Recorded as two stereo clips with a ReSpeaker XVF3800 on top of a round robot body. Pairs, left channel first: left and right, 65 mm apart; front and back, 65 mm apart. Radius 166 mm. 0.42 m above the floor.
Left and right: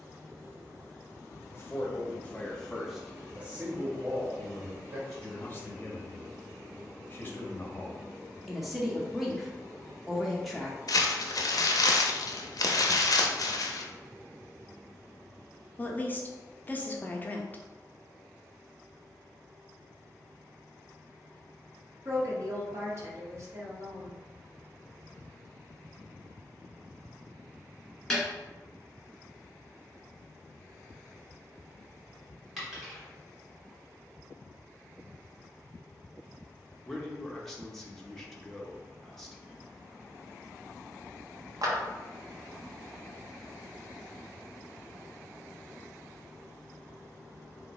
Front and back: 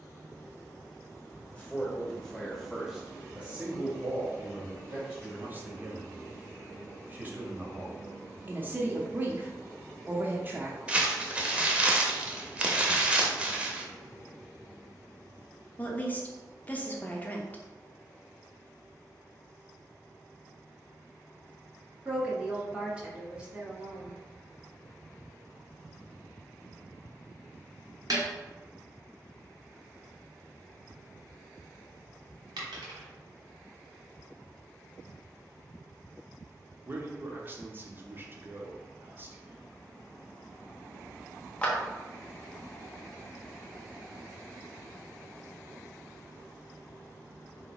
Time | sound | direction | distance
1.5 | a man speaking | 60° left | 1.2 m
4.4 | a man speaking | 135° left | 0.9 m
8.5 | a woman speaking | straight behind | 0.8 m
10.9 | crumpling | 110° left | 0.6 m
15.8 | a woman speaking | 45° left | 0.8 m
22.1 | a woman speaking | 110° right | 1.3 m
28.1 | a snare drum | 175° left | 1.5 m
32.6 | a dropped coin | straight behind | 0.6 m
36.9 | a man speaking | 170° left | 0.8 m
41.6 | a clap | 65° right | 1.0 m